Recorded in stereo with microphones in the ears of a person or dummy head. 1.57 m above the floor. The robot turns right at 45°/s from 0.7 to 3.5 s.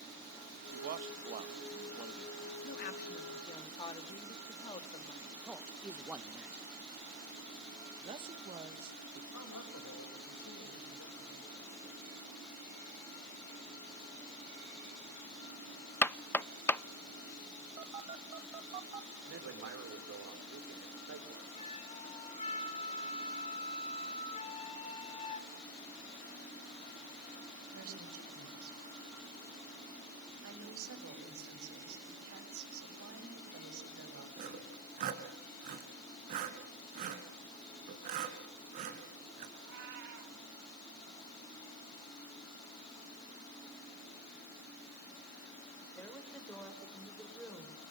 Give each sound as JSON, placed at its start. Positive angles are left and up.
{"t": 0.7, "sound": "a man speaking", "side_deg": -55, "distance_m": 1.4}
{"t": 2.6, "sound": "a woman speaking", "azimuth_deg": 115, "distance_m": 2.5}
{"t": 5.5, "sound": "a man speaking", "side_deg": -5, "distance_m": 1.1}
{"t": 8.0, "sound": "a woman speaking", "side_deg": -25, "distance_m": 2.0}
{"t": 9.3, "sound": "a man speaking", "side_deg": 90, "distance_m": 8.5}
{"t": 16.0, "sound": "knocking", "side_deg": 10, "distance_m": 0.6}
{"t": 17.8, "sound": "a phone buzzing", "side_deg": -25, "distance_m": 1.6}
{"t": 19.2, "sound": "a man speaking", "side_deg": -65, "distance_m": 4.5}
{"t": 21.5, "sound": "a flute", "side_deg": 30, "distance_m": 2.5}
{"t": 27.7, "sound": "a woman speaking", "side_deg": -80, "distance_m": 8.5}
{"t": 34.4, "sound": "sawing", "side_deg": -45, "distance_m": 3.0}
{"t": 39.6, "sound": "a cat meowing", "side_deg": -60, "distance_m": 5.5}
{"t": 46.0, "sound": "a woman speaking", "side_deg": 5, "distance_m": 5.5}